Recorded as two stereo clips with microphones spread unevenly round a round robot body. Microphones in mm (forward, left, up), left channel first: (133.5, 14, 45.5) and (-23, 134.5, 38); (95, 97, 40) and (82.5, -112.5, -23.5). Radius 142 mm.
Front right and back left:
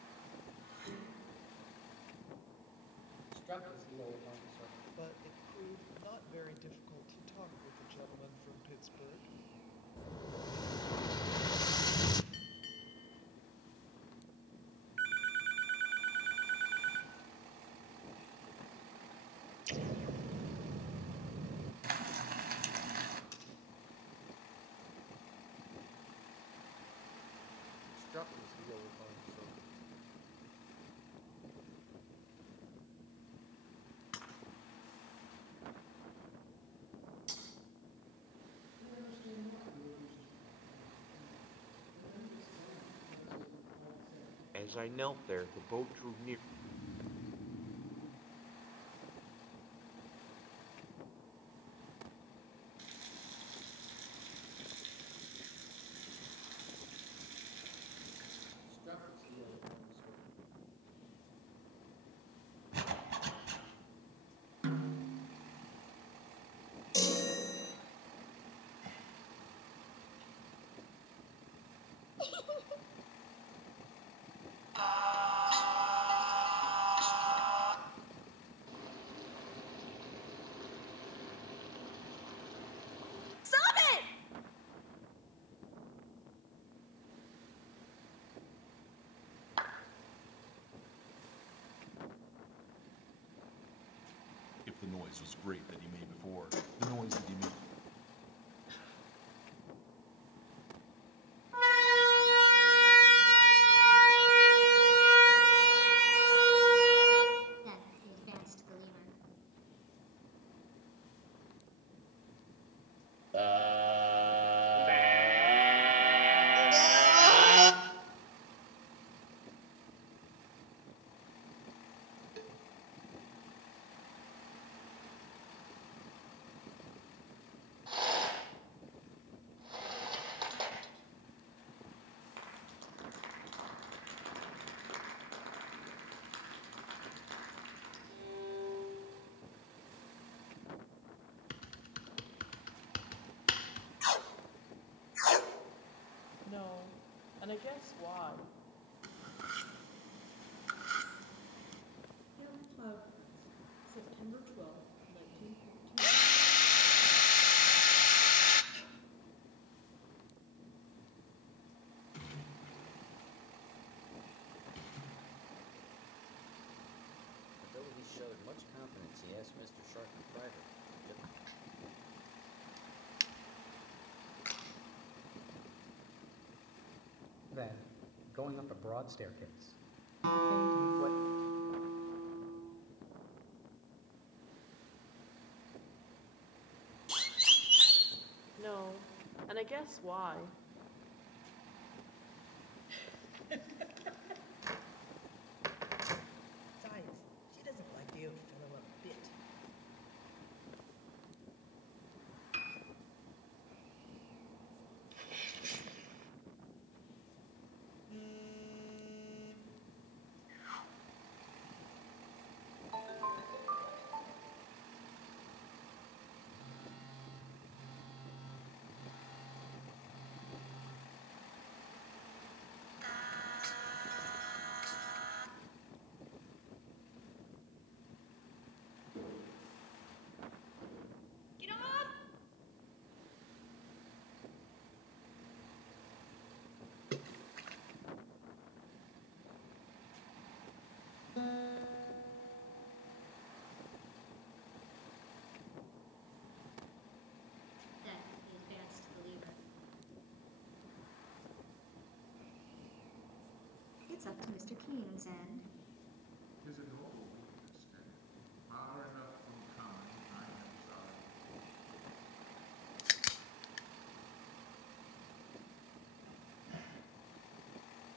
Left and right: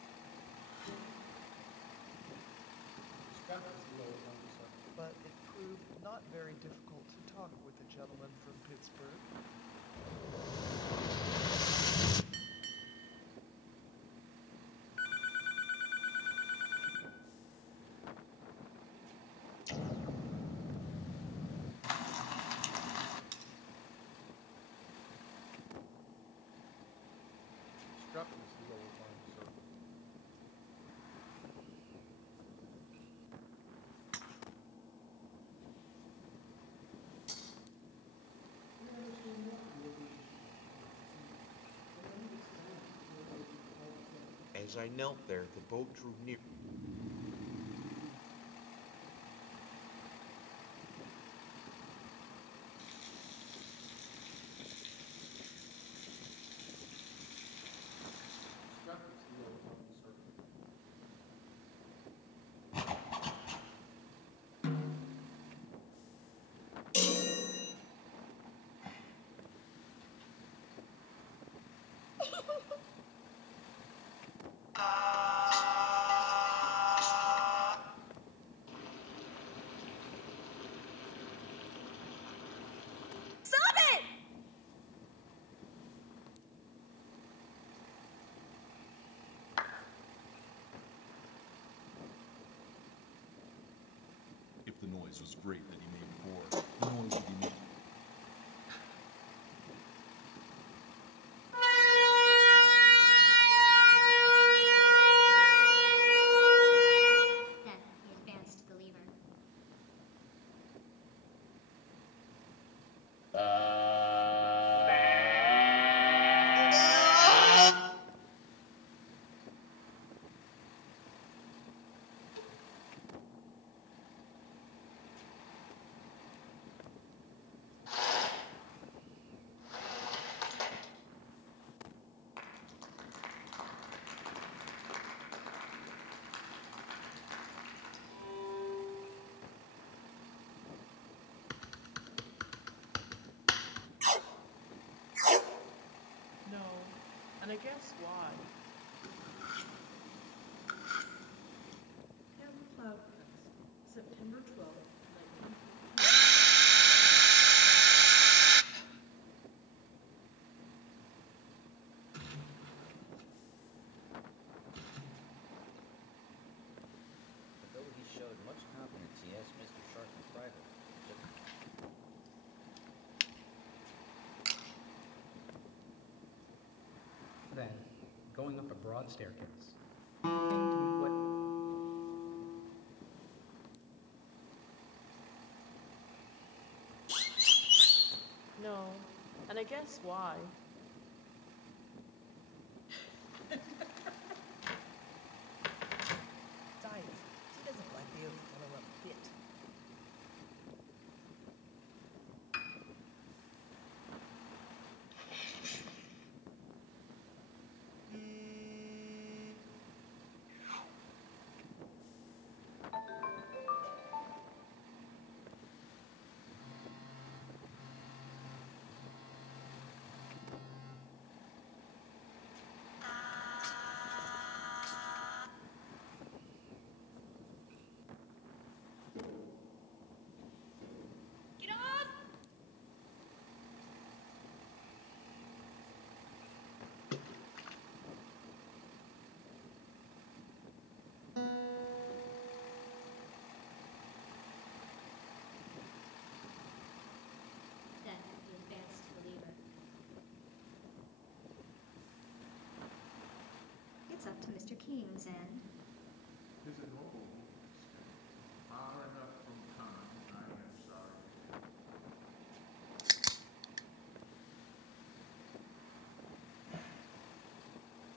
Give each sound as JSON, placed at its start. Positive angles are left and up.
{"t": 0.6, "sound": "dishes clattering", "azimuth_deg": 105, "distance_m": 3.5}
{"t": 3.3, "sound": "a man speaking", "azimuth_deg": 45, "distance_m": 9.0}
{"t": 5.0, "sound": "a woman speaking", "azimuth_deg": -10, "distance_m": 1.6}
{"t": 10.0, "sound": "an explosion", "azimuth_deg": 0, "distance_m": 0.7}
{"t": 12.3, "sound": "a bell", "azimuth_deg": -100, "distance_m": 0.9}
{"t": 15.0, "sound": "a phone ringing", "azimuth_deg": 125, "distance_m": 1.4}
{"t": 19.7, "sound": "an explosion", "azimuth_deg": 175, "distance_m": 0.8}
{"t": 21.8, "sound": "frying", "azimuth_deg": 105, "distance_m": 1.3}
{"t": 23.3, "sound": "cutlery clinking", "azimuth_deg": -115, "distance_m": 2.5}
{"t": 27.9, "sound": "a man speaking", "azimuth_deg": -165, "distance_m": 1.1}
{"t": 34.1, "sound": "breaking glass", "azimuth_deg": -75, "distance_m": 3.0}
{"t": 37.3, "sound": "breaking glass", "azimuth_deg": 180, "distance_m": 4.5}
{"t": 38.8, "sound": "a man speaking", "azimuth_deg": 140, "distance_m": 8.5}
{"t": 44.5, "sound": "a man speaking", "azimuth_deg": 80, "distance_m": 0.9}
{"t": 46.5, "sound": "snoring", "azimuth_deg": -55, "distance_m": 0.8}
{"t": 52.8, "sound": "a running tap", "azimuth_deg": 140, "distance_m": 4.0}
{"t": 58.6, "sound": "a man speaking", "azimuth_deg": 105, "distance_m": 9.0}
{"t": 62.7, "sound": "a zipper", "azimuth_deg": 165, "distance_m": 3.0}
{"t": 64.6, "sound": "a snare drum", "azimuth_deg": 145, "distance_m": 4.5}
{"t": 66.9, "sound": "a chime", "azimuth_deg": 35, "distance_m": 3.5}
{"t": 68.5, "sound": "a cupboard door", "azimuth_deg": -175, "distance_m": 1.9}
{"t": 72.2, "sound": "a giggle", "azimuth_deg": -30, "distance_m": 0.7}
{"t": 74.8, "sound": "singing", "azimuth_deg": 85, "distance_m": 3.0}
{"t": 78.7, "sound": "boiling", "azimuth_deg": 70, "distance_m": 6.5}
{"t": 83.5, "sound": "a shout", "azimuth_deg": -100, "distance_m": 1.0}
{"t": 89.6, "sound": "a clap", "azimuth_deg": 80, "distance_m": 2.5}
{"t": 94.7, "sound": "a man speaking", "azimuth_deg": 50, "distance_m": 1.6}
{"t": 96.5, "sound": "running footsteps", "azimuth_deg": -15, "distance_m": 1.6}
{"t": 98.7, "sound": "breathing", "azimuth_deg": -100, "distance_m": 6.0}
{"t": 101.5, "sound": "a siren", "azimuth_deg": -140, "distance_m": 4.5}
{"t": 107.6, "sound": "a woman speaking", "azimuth_deg": 70, "distance_m": 4.5}
{"t": 113.3, "sound": "a scream", "azimuth_deg": 150, "distance_m": 1.5}
{"t": 122.4, "sound": "a cowbell", "azimuth_deg": 110, "distance_m": 1.4}
{"t": 127.9, "sound": "a rattle", "azimuth_deg": 75, "distance_m": 7.0}
{"t": 132.4, "sound": "a clap", "azimuth_deg": 125, "distance_m": 7.5}
{"t": 138.1, "sound": "a violin", "azimuth_deg": 110, "distance_m": 9.5}
{"t": 141.5, "sound": "typing on a keyboard", "azimuth_deg": 10, "distance_m": 1.2}
{"t": 144.0, "sound": "tape being pulled", "azimuth_deg": -45, "distance_m": 1.0}
{"t": 146.4, "sound": "a woman speaking", "azimuth_deg": -100, "distance_m": 1.4}
{"t": 149.0, "sound": "cutlery clinking", "azimuth_deg": 140, "distance_m": 1.6}
{"t": 152.4, "sound": "a woman speaking", "azimuth_deg": 80, "distance_m": 6.0}
{"t": 156.0, "sound": "a drill", "azimuth_deg": -90, "distance_m": 0.6}
{"t": 158.7, "sound": "breathing", "azimuth_deg": 20, "distance_m": 3.5}
{"t": 162.1, "sound": "a splash", "azimuth_deg": -95, "distance_m": 4.0}
{"t": 167.6, "sound": "a man speaking", "azimuth_deg": -170, "distance_m": 1.5}
{"t": 171.2, "sound": "a crack", "azimuth_deg": 75, "distance_m": 0.6}
{"t": 174.4, "sound": "a camera shutter", "azimuth_deg": -120, "distance_m": 1.2}
{"t": 177.5, "sound": "a man speaking", "azimuth_deg": 80, "distance_m": 1.9}
{"t": 180.2, "sound": "a guitar", "azimuth_deg": 160, "distance_m": 4.0}
{"t": 187.1, "sound": "a siren", "azimuth_deg": 55, "distance_m": 4.5}
{"t": 188.6, "sound": "a woman speaking", "azimuth_deg": -145, "distance_m": 1.2}
{"t": 192.9, "sound": "a giggle", "azimuth_deg": 110, "distance_m": 2.0}
{"t": 194.6, "sound": "a cupboard door", "azimuth_deg": 75, "distance_m": 0.9}
{"t": 196.8, "sound": "a man speaking", "azimuth_deg": -40, "distance_m": 2.0}
{"t": 202.5, "sound": "a piano", "azimuth_deg": 85, "distance_m": 3.0}
{"t": 205.1, "sound": "a sneeze", "azimuth_deg": 155, "distance_m": 1.4}
{"t": 208.1, "sound": "a phone buzzing", "azimuth_deg": -95, "distance_m": 1.5}
{"t": 210.5, "sound": "a whoosh", "azimuth_deg": -35, "distance_m": 1.2}
{"t": 212.9, "sound": "a ringtone", "azimuth_deg": 75, "distance_m": 2.5}
{"t": 216.5, "sound": "a phone buzzing", "azimuth_deg": -170, "distance_m": 4.5}
{"t": 223.0, "sound": "singing", "azimuth_deg": 125, "distance_m": 1.5}
{"t": 229.1, "sound": "tapping", "azimuth_deg": -145, "distance_m": 5.5}
{"t": 231.6, "sound": "a shout", "azimuth_deg": -85, "distance_m": 1.8}
{"t": 237.1, "sound": "a splash", "azimuth_deg": 125, "distance_m": 1.2}
{"t": 241.4, "sound": "a guitar", "azimuth_deg": -90, "distance_m": 2.0}
{"t": 248.0, "sound": "a woman speaking", "azimuth_deg": 135, "distance_m": 6.0}
{"t": 254.1, "sound": "a woman speaking", "azimuth_deg": 65, "distance_m": 4.5}
{"t": 256.6, "sound": "a man speaking", "azimuth_deg": 135, "distance_m": 4.5}
{"t": 263.0, "sound": "a crack", "azimuth_deg": -20, "distance_m": 0.5}
{"t": 266.3, "sound": "a cupboard door", "azimuth_deg": 175, "distance_m": 3.5}